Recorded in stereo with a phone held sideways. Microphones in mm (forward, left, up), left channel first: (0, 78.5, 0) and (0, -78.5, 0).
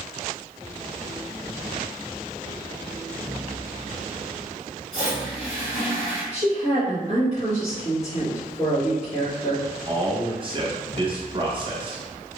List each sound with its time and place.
4.9 s a toilet flushing: 80° left, 1.9 m
6.3 s a woman speaking: 45° left (ahead or behind), 1.4 m
9.9 s a man speaking: 35° right (ahead or behind), 0.9 m